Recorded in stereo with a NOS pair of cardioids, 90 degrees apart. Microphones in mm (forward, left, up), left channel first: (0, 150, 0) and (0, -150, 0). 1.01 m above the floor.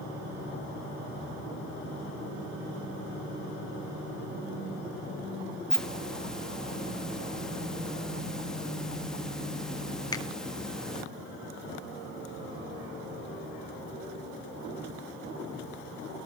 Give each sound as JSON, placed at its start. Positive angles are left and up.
{"t": 5.7, "sound": "a hiss", "azimuth_deg": 0, "distance_m": 1.5}
{"t": 10.1, "sound": "a finger snap", "azimuth_deg": 15, "distance_m": 1.6}